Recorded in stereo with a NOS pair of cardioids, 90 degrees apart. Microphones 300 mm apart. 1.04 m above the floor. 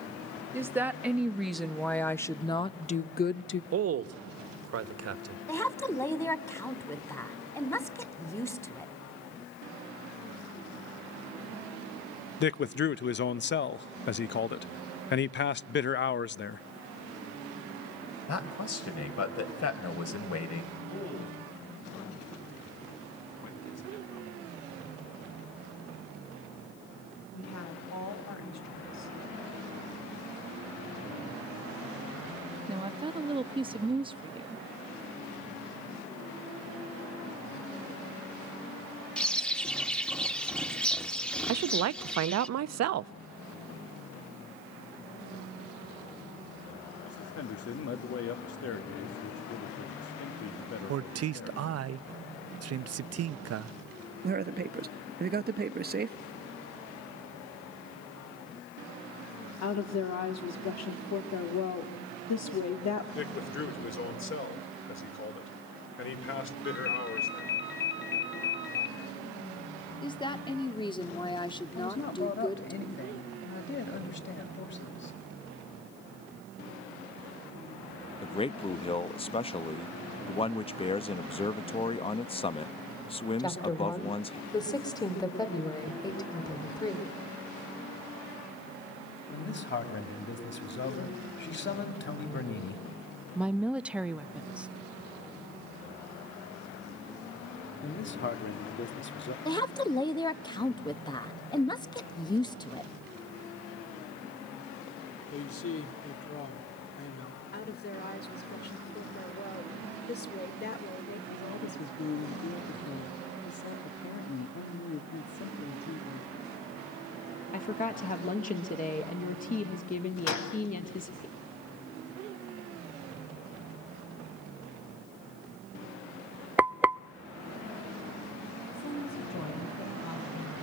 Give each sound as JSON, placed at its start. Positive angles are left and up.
{"t": 0.5, "sound": "a woman speaking", "azimuth_deg": -10, "distance_m": 2.0}
{"t": 3.7, "sound": "a man speaking", "azimuth_deg": -55, "distance_m": 1.6}
{"t": 5.5, "sound": "a woman speaking", "azimuth_deg": 10, "distance_m": 3.0}
{"t": 12.4, "sound": "a man speaking", "azimuth_deg": 40, "distance_m": 0.8}
{"t": 18.3, "sound": "a man speaking", "azimuth_deg": 55, "distance_m": 5.0}
{"t": 20.9, "sound": "a man speaking", "azimuth_deg": 55, "distance_m": 8.5}
{"t": 27.3, "sound": "a woman speaking", "azimuth_deg": 60, "distance_m": 7.0}
{"t": 32.7, "sound": "a woman speaking", "azimuth_deg": -15, "distance_m": 1.5}
{"t": 39.2, "sound": "a bird", "azimuth_deg": 5, "distance_m": 1.7}
{"t": 41.5, "sound": "a woman speaking", "azimuth_deg": -60, "distance_m": 0.9}
{"t": 47.0, "sound": "a man speaking", "azimuth_deg": 50, "distance_m": 1.6}
{"t": 50.9, "sound": "a man speaking", "azimuth_deg": -55, "distance_m": 0.9}
{"t": 54.2, "sound": "a man speaking", "azimuth_deg": -35, "distance_m": 1.4}
{"t": 59.6, "sound": "a woman speaking", "azimuth_deg": 60, "distance_m": 2.5}
{"t": 63.1, "sound": "a man speaking", "azimuth_deg": 40, "distance_m": 4.5}
{"t": 66.6, "sound": "a ringtone", "azimuth_deg": 35, "distance_m": 6.5}
{"t": 70.0, "sound": "a woman speaking", "azimuth_deg": 15, "distance_m": 2.5}
{"t": 71.7, "sound": "a woman speaking", "azimuth_deg": 40, "distance_m": 5.5}
{"t": 78.2, "sound": "a man speaking", "azimuth_deg": 20, "distance_m": 0.9}
{"t": 83.4, "sound": "a woman speaking", "azimuth_deg": 15, "distance_m": 3.0}
{"t": 89.3, "sound": "a man speaking", "azimuth_deg": 40, "distance_m": 5.5}
{"t": 93.3, "sound": "a woman speaking", "azimuth_deg": -5, "distance_m": 1.0}
{"t": 97.8, "sound": "a man speaking", "azimuth_deg": 40, "distance_m": 2.0}
{"t": 99.5, "sound": "a woman speaking", "azimuth_deg": 15, "distance_m": 1.0}
{"t": 105.3, "sound": "a man speaking", "azimuth_deg": 50, "distance_m": 2.5}
{"t": 107.5, "sound": "a woman speaking", "azimuth_deg": 35, "distance_m": 3.5}
{"t": 111.3, "sound": "a woman speaking", "azimuth_deg": 50, "distance_m": 3.0}
{"t": 117.5, "sound": "a woman speaking", "azimuth_deg": 25, "distance_m": 2.5}
{"t": 120.3, "sound": "a gunshot", "azimuth_deg": 70, "distance_m": 6.5}
{"t": 126.6, "sound": "frying", "azimuth_deg": -5, "distance_m": 0.6}
{"t": 128.7, "sound": "a woman speaking", "azimuth_deg": 65, "distance_m": 6.0}